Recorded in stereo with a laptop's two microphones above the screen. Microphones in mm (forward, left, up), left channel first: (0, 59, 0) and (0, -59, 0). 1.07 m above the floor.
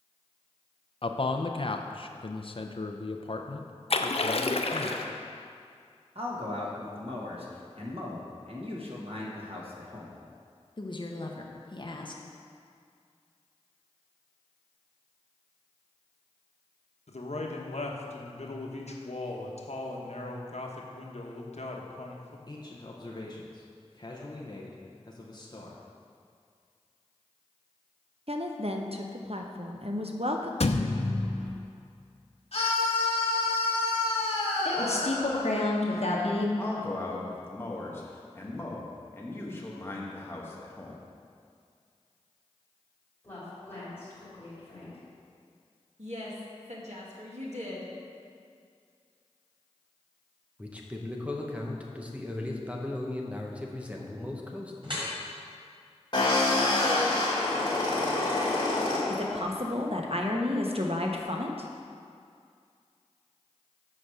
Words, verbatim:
Upon the couch in the center of the apartment, it lay a plant. I'll go out with the mowers and mow, and you shall mind the house at home. Who was your lover? He asked. To the right and left, in the middle of each wall, a tall and narrow Gothic window looked out upon ancient observations, casually made as of a star. Kenneth then took the platform and was welcomed. It was steeple-crammed without any... I'll go out with the mowers and mow, and you shall mind the house at home. Bluff glanced quickly at Frank. Yes, said Jasper, you did. Which biblical account does the earliest Babylonian narrative resemble most closely? Is it possible that irony is derived from it?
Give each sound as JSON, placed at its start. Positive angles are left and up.
{"t": 1.0, "sound": "a man speaking", "side_deg": 50, "distance_m": 0.5}
{"t": 3.9, "sound": "a splash", "side_deg": 60, "distance_m": 0.6}
{"t": 6.2, "sound": "a man speaking", "side_deg": -60, "distance_m": 1.4}
{"t": 10.8, "sound": "a woman speaking", "side_deg": 40, "distance_m": 0.8}
{"t": 17.1, "sound": "a man speaking", "side_deg": 70, "distance_m": 1.0}
{"t": 22.5, "sound": "a man speaking", "side_deg": 35, "distance_m": 0.7}
{"t": 28.3, "sound": "a woman speaking", "side_deg": -60, "distance_m": 0.5}
{"t": 30.6, "sound": "a thud", "side_deg": 65, "distance_m": 0.8}
{"t": 32.5, "sound": "a scream", "side_deg": 55, "distance_m": 1.9}
{"t": 34.6, "sound": "a woman speaking", "side_deg": 65, "distance_m": 1.2}
{"t": 36.6, "sound": "a man speaking", "side_deg": 20, "distance_m": 1.0}
{"t": 43.2, "sound": "a woman speaking", "side_deg": 15, "distance_m": 3.0}
{"t": 46.0, "sound": "a woman speaking", "side_deg": -75, "distance_m": 1.7}
{"t": 50.6, "sound": "a man speaking", "side_deg": -10, "distance_m": 0.7}
{"t": 54.8, "sound": "dripping", "side_deg": -50, "distance_m": 2.5}
{"t": 56.1, "sound": "a drill", "side_deg": 40, "distance_m": 2.0}
{"t": 59.1, "sound": "a woman speaking", "side_deg": -55, "distance_m": 1.1}